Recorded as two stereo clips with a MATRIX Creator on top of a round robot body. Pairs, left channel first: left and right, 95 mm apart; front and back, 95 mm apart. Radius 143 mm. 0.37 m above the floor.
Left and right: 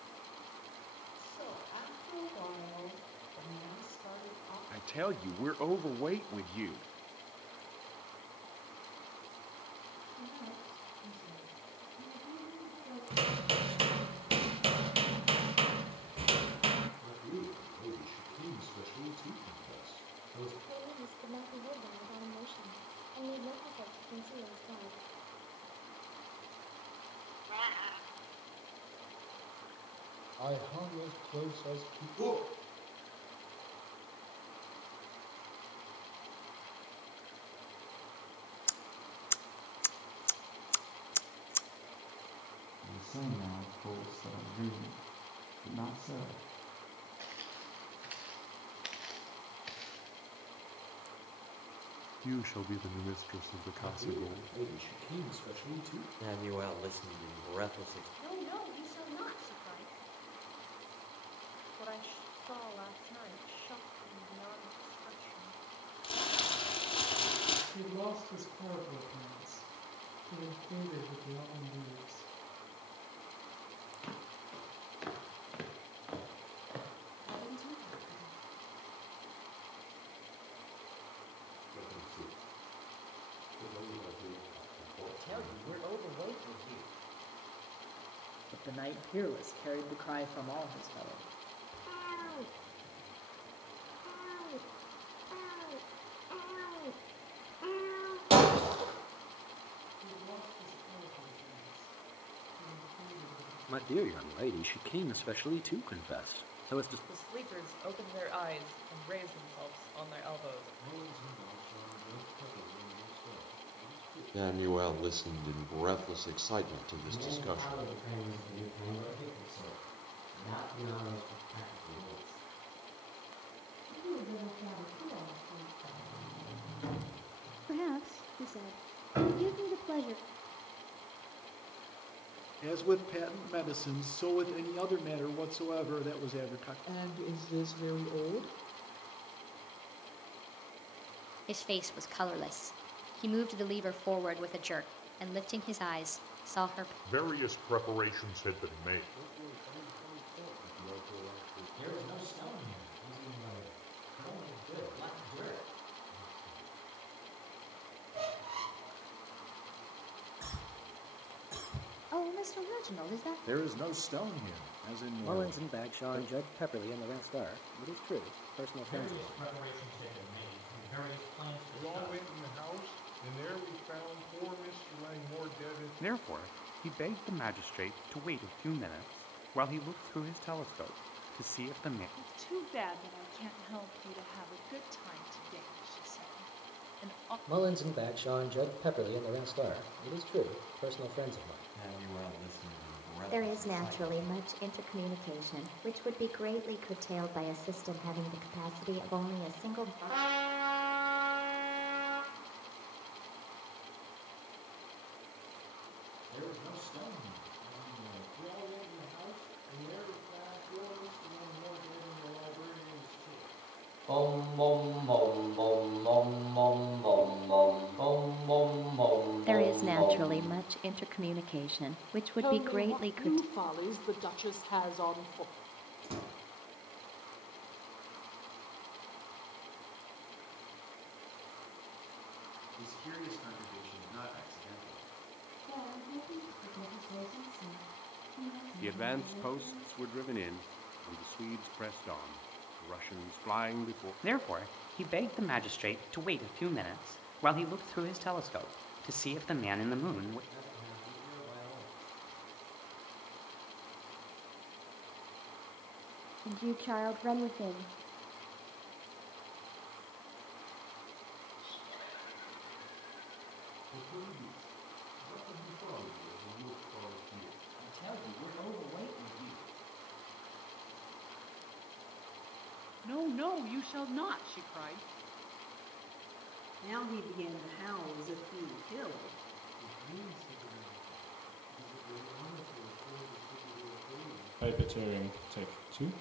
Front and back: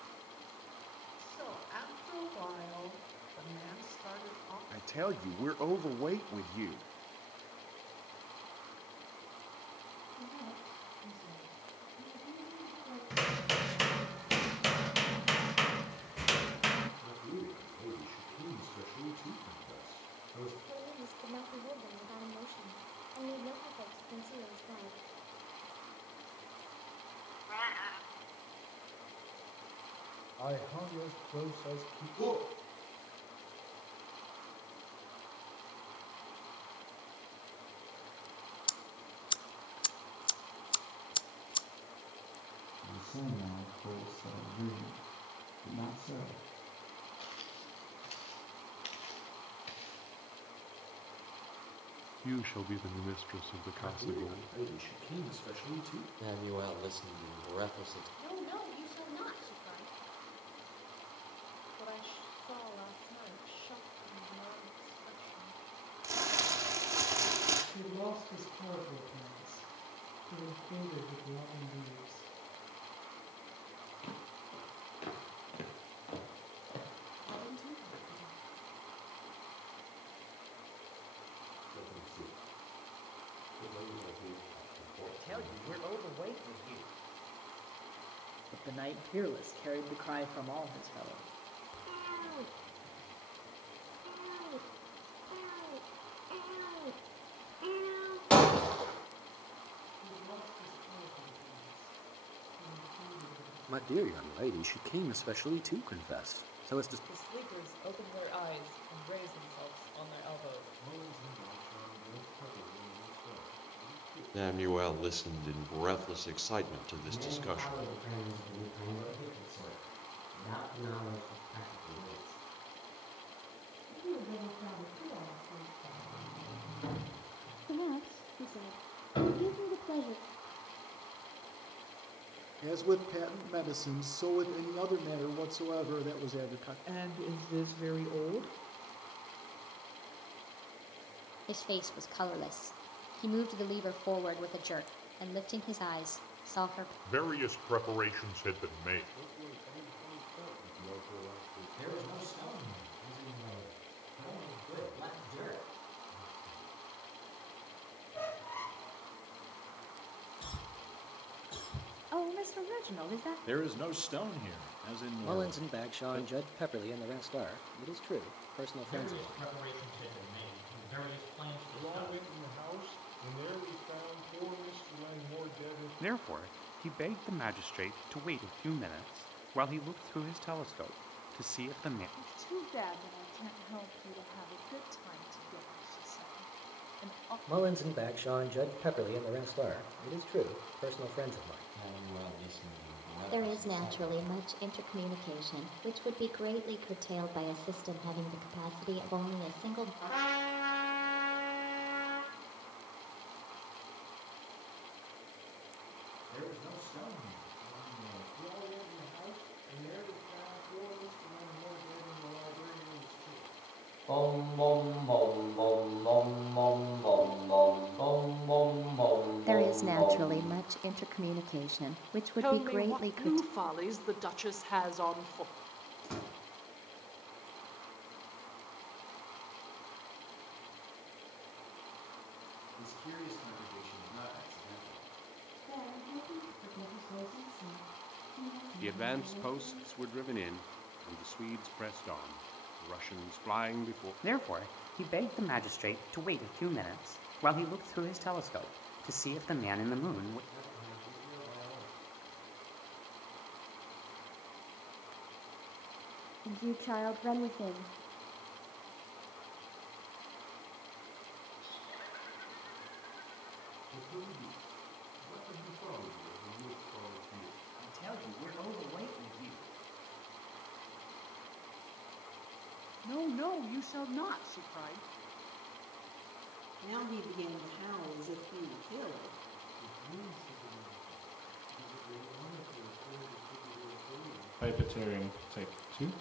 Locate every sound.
1.2 s a woman speaking: 80° left, 3.5 m
4.7 s a man speaking: 155° right, 0.9 m
10.2 s a woman speaking: 55° right, 9.5 m
13.1 s hammering: 90° right, 1.4 m
17.0 s a man speaking: 65° right, 6.5 m
20.7 s a woman speaking: 120° right, 2 m
27.5 s a cat meowing: 70° right, 0.8 m
30.4 s a man speaking: 65° right, 2 m
32.2 s a shout: 30° right, 9 m
38.7 s ticking: 25° left, 0.6 m
42.8 s a man speaking: 10° left, 3 m
47.2 s footsteps: 25° right, 3 m; by 50.2 s 5° left, 3 m
52.2 s a man speaking: 60° left, 0.9 m
53.8 s a man speaking: 85° right, 6 m
56.2 s a man speaking: 155° right, 2.5 m
58.2 s a woman speaking: 35° left, 3 m
61.8 s a woman speaking: 20° left, 2 m
66.0 s crumpling: 120° left, 2 m
67.7 s a woman speaking: 40° right, 7 m
74.0 s footsteps: 10° left, 4.5 m; by 78.0 s 30° right, 4.5 m
77.3 s a woman speaking: 35° left, 5 m
81.7 s a man speaking: 5° right, 9.5 m
85.0 s a man speaking: 105° right, 3 m
88.5 s a man speaking: 125° left, 1.5 m
91.7 s a cat meowing: 165° left, 1.4 m
98.3 s breaking glass: 80° right, 4.5 m
100.0 s a woman speaking: 30° right, 9 m
103.7 s a man speaking: 145° left, 0.9 m
107.1 s a woman speaking: 10° right, 2 m
110.8 s a man speaking: 65° right, 3.5 m
114.3 s a man speaking: 90° right, 1.8 m
117.0 s a man speaking: 55° left, 6 m
123.9 s a woman speaking: 65° right, 8.5 m
125.8 s a sliding door: 40° left, 5 m
127.7 s a woman speaking: 5° right, 1.2 m
129.2 s a piano: 35° right, 3.5 m
132.6 s a man speaking: 160° left, 1.9 m
136.9 s a woman speaking: 115° left, 2 m
141.5 s a woman speaking: straight ahead, 1.1 m
147.1 s a man speaking: 55° left, 1.5 m
149.1 s a man speaking: 110° right, 2.5 m
151.8 s a man speaking: 115° right, 5 m
158.1 s a squeak: 70° right, 0.5 m
160.4 s a cough: 30° right, 3 m
162.1 s a woman speaking: 120° left, 1.4 m
163.5 s a man speaking: 105° right, 1.5 m
165.2 s a man speaking: 95° left, 0.8 m
168.8 s a man speaking: 40° left, 5 m
171.8 s a man speaking: 165° left, 3 m
176.0 s a man speaking: 115° left, 0.8 m
182.2 s a woman speaking: 5° left, 1.6 m
187.5 s a man speaking: 115° right, 1.9 m
191.8 s a man speaking: 155° left, 3 m
193.3 s a woman speaking: 150° right, 1.9 m
200.0 s a trumpet: 50° right, 4 m
206.3 s a man speaking: 70° right, 6 m
208.4 s a man speaking: 50° right, 7 m
214.1 s singing: 55° right, 5 m
219.5 s a woman speaking: 155° right, 1.1 m
222.4 s a woman speaking: 85° left, 1.5 m
226.0 s a door slam: 80° right, 4.5 m
232.8 s a man speaking: 15° right, 7 m
235.7 s a woman speaking: 40° left, 5 m
238.8 s a man speaking: 60° left, 0.9 m
244.2 s a man speaking: 20° left, 1.5 m
250.5 s a man speaking: 40° right, 7.5 m
256.4 s a woman speaking: 35° right, 1.3 m
261.6 s laughter: 50° left, 6.5 m
263.9 s a man speaking: 70° right, 7 m
267.8 s a man speaking: 55° left, 4.5 m
273.0 s a woman speaking: 25° right, 1.4 m
276.8 s a woman speaking: 165° right, 4 m
279.8 s a man speaking: 35° left, 7 m
284.6 s tearing paper: 80° right, 1.5 m